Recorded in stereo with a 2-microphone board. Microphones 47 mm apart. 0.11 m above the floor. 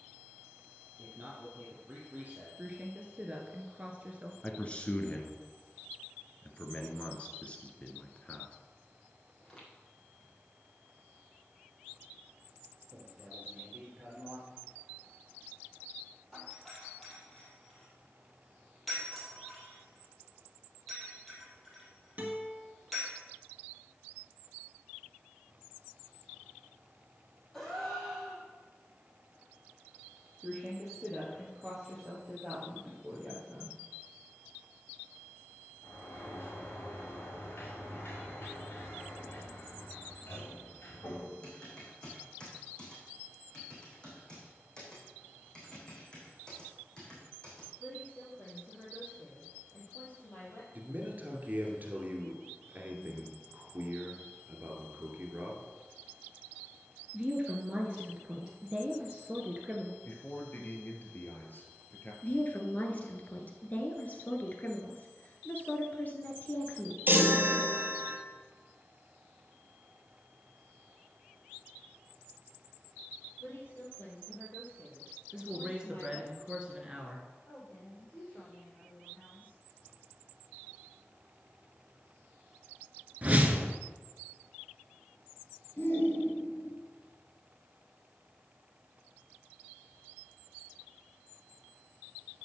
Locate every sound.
1.0 s a man speaking: 35° right (ahead or behind), 4 m
2.6 s a woman speaking: 30° right (ahead or behind), 1.3 m
4.4 s a man speaking: 25° left (ahead or behind), 1.4 m
9.4 s footsteps: 20° left (ahead or behind), 5 m
12.9 s a man speaking: 35° right (ahead or behind), 3 m
16.3 s a doorbell: centre (ahead or behind), 5 m
22.2 s a guitar: 30° right (ahead or behind), 2 m
27.5 s a gasp: 5° left (ahead or behind), 4.5 m
30.4 s a woman speaking: centre (ahead or behind), 2.5 m
35.8 s a sliding door: 60° left (ahead or behind), 5 m
41.4 s typing on a keyboard: 20° left (ahead or behind), 4.5 m
47.8 s a woman speaking: 45° left (ahead or behind), 3.5 m
50.8 s a man speaking: 40° right (ahead or behind), 2.0 m
57.1 s a woman speaking: 20° right (ahead or behind), 1.2 m
60.0 s a man speaking: 45° left (ahead or behind), 2 m
62.2 s a woman speaking: 35° left (ahead or behind), 1.5 m
67.1 s a chime: 45° right (ahead or behind), 1.5 m
73.4 s a woman speaking: 45° left (ahead or behind), 3 m
75.3 s a man speaking: 20° right (ahead or behind), 1.8 m
77.5 s a woman speaking: 35° left (ahead or behind), 5 m
83.2 s a whoosh: 35° right (ahead or behind), 0.9 m
85.8 s a shout: 50° left (ahead or behind), 2.5 m